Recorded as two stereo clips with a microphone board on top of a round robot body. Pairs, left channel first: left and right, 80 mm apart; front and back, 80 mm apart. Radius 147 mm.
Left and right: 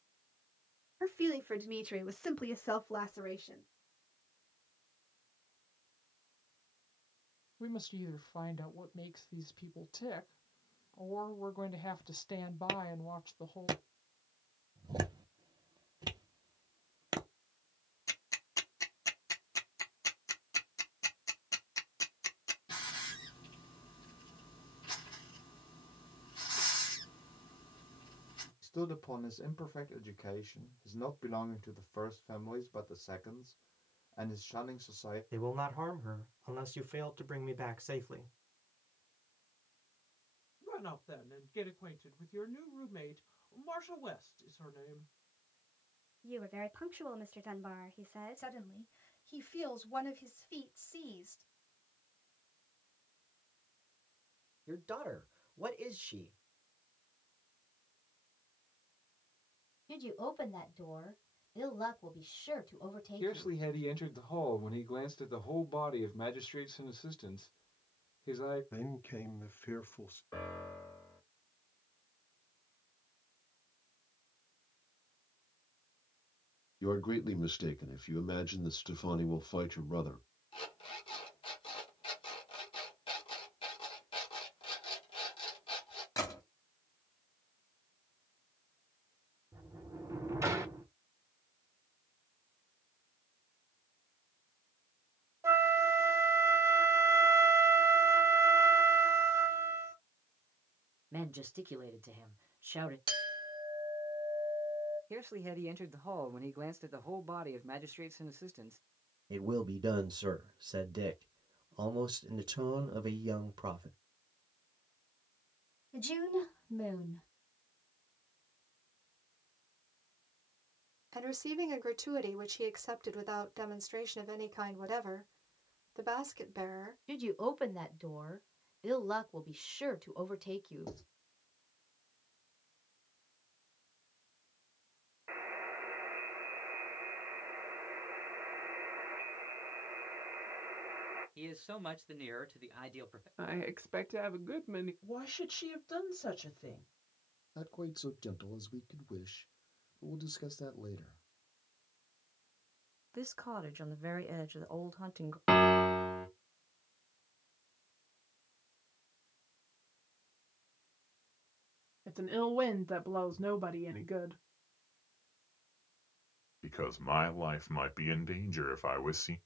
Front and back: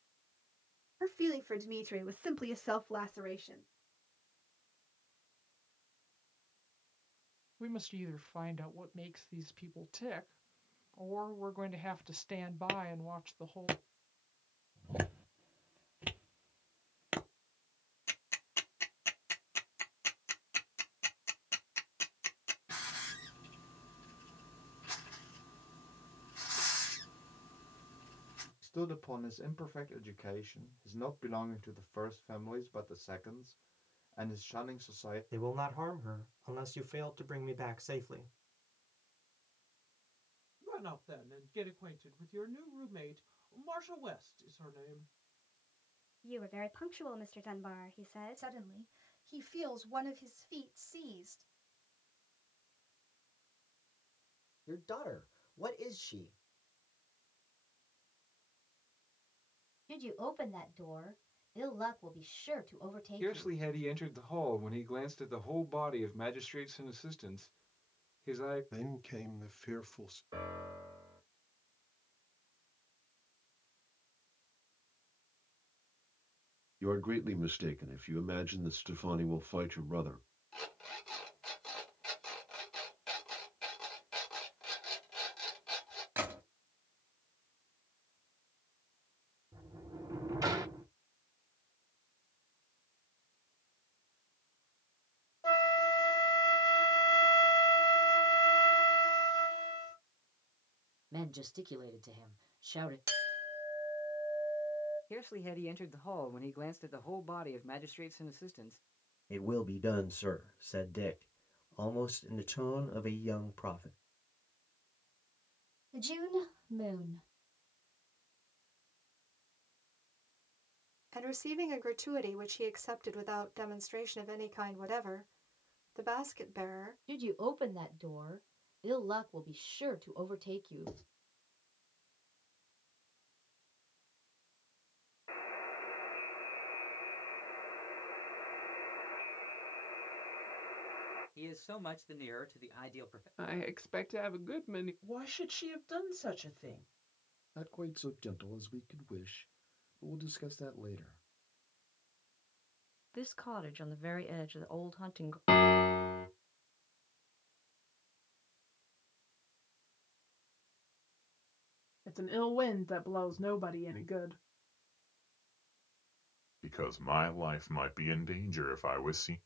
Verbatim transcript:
Her feeling for Dmitri was simply a self-laceration. We must either find out what makes these people tick, or we're going to have to stand by and watch the whole... Stood upon his imperfect education, his not belonging to the first families but the seconds, and his shunning society. They will not harm her unless you fail to bring me back safely. Run up then and get acquainted with your new roommate. Marcia West is her name. You were very punctual, Mister Dunbar, he said. Suddenly, he feels one of his feet seized. Your daughter, what is she? Should you open that door, ill luck will be sure to overtake you. Scarcely had he entered the hall when he glanced at the whole body of magistrates and assistants. His eye... Then came the fearful... You are greatly mistaken if you imagine that Stefani will fight your brother. Men gesticulated to him, shouted. Scarcely had he entered the hall when he glanced at the whole body of magistrates and assistants. It will be done, sir, said Dick, almost in the tone of a young prophet. The June moon. And receiving a gratuity which he accepted without demonstration of any kind whatever, the basket-bearer... Should you open that door, ill luck will be sure to overtake you. He is so much the nearer to the ideal perfection. I expect to have a good many... Why should she have done such a thing? Not quite so gentle as we could wish, but we'll discuss that later. This cottage on the very edge of the old hunting... It's an ill wind that blows nobody any good. Because my life might be in danger if I was seen.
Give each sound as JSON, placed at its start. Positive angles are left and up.
{"t": 1.0, "sound": "a woman speaking", "azimuth_deg": -140, "distance_m": 1.1}
{"t": 7.6, "sound": "a woman speaking", "azimuth_deg": 100, "distance_m": 0.6}
{"t": 12.7, "sound": "a clap", "azimuth_deg": -110, "distance_m": 0.5}
{"t": 18.1, "sound": "ticking", "azimuth_deg": 50, "distance_m": 0.6}
{"t": 22.7, "sound": "a hiss", "azimuth_deg": 65, "distance_m": 0.6}
{"t": 28.6, "sound": "a man speaking", "azimuth_deg": 60, "distance_m": 0.8}
{"t": 35.3, "sound": "a man speaking", "azimuth_deg": -145, "distance_m": 1.2}
{"t": 40.6, "sound": "a woman speaking", "azimuth_deg": 140, "distance_m": 1.2}
{"t": 46.2, "sound": "a woman speaking", "azimuth_deg": -55, "distance_m": 0.9}
{"t": 48.4, "sound": "a woman speaking", "azimuth_deg": 150, "distance_m": 1.4}
{"t": 54.7, "sound": "a man speaking", "azimuth_deg": -20, "distance_m": 1.0}
{"t": 59.9, "sound": "a woman speaking", "azimuth_deg": 70, "distance_m": 1.4}
{"t": 63.2, "sound": "a man speaking", "azimuth_deg": 85, "distance_m": 0.9}
{"t": 68.7, "sound": "a man speaking", "azimuth_deg": 85, "distance_m": 0.6}
{"t": 70.3, "sound": "a piano", "azimuth_deg": 150, "distance_m": 0.8}
{"t": 76.8, "sound": "a man speaking", "azimuth_deg": 120, "distance_m": 0.7}
{"t": 80.5, "sound": "an alarm clock", "azimuth_deg": 85, "distance_m": 0.9}
{"t": 86.2, "sound": "a gunshot", "azimuth_deg": 125, "distance_m": 1.3}
{"t": 89.5, "sound": "a sliding door", "azimuth_deg": -140, "distance_m": 0.8}
{"t": 95.4, "sound": "a flute", "azimuth_deg": -30, "distance_m": 0.8}
{"t": 101.1, "sound": "a man speaking", "azimuth_deg": -150, "distance_m": 0.7}
{"t": 103.1, "sound": "a clink", "azimuth_deg": -120, "distance_m": 0.7}
{"t": 105.1, "sound": "a man speaking", "azimuth_deg": -45, "distance_m": 0.7}
{"t": 109.3, "sound": "a man speaking", "azimuth_deg": -60, "distance_m": 0.6}
{"t": 115.9, "sound": "a woman speaking", "azimuth_deg": 160, "distance_m": 1.1}
{"t": 121.1, "sound": "a woman speaking", "azimuth_deg": -130, "distance_m": 0.8}
{"t": 127.1, "sound": "a woman speaking", "azimuth_deg": -175, "distance_m": 0.8}
{"t": 130.9, "sound": "writing", "azimuth_deg": 70, "distance_m": 1.4}
{"t": 135.3, "sound": "a buzzer", "azimuth_deg": -25, "distance_m": 0.8}
{"t": 141.4, "sound": "a man speaking", "azimuth_deg": -25, "distance_m": 0.8}
{"t": 143.4, "sound": "a woman speaking", "azimuth_deg": -60, "distance_m": 0.6}
{"t": 145.0, "sound": "a woman speaking", "azimuth_deg": 80, "distance_m": 1.3}
{"t": 147.6, "sound": "a man speaking", "azimuth_deg": 70, "distance_m": 0.7}
{"t": 153.1, "sound": "a woman speaking", "azimuth_deg": -60, "distance_m": 0.6}
{"t": 155.5, "sound": "a piano", "azimuth_deg": 0, "distance_m": 0.6}
{"t": 162.1, "sound": "a woman speaking", "azimuth_deg": -35, "distance_m": 0.5}
{"t": 166.6, "sound": "a man speaking", "azimuth_deg": 40, "distance_m": 0.7}